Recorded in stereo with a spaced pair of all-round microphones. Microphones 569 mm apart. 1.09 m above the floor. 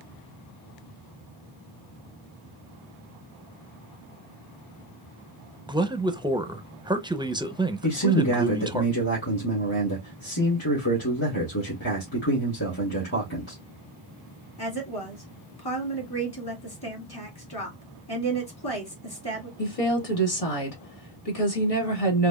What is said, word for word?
Glutted with horror, Hercules at length... He soon gathered that Major Lackland's memoranda seemed to refer to letters which had passed between himself and Judge Hawkins. As it was, Parliament agreed to let the stamp tax drop, and in its place established... He failed to decide because he never had known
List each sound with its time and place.
5.7 s a man speaking: 10° right (ahead or behind), 0.5 m
7.8 s a man speaking: 35° left (ahead or behind), 2 m
14.6 s a woman speaking: 40° left (ahead or behind), 2.5 m
19.6 s a woman speaking: 80° left, 1.8 m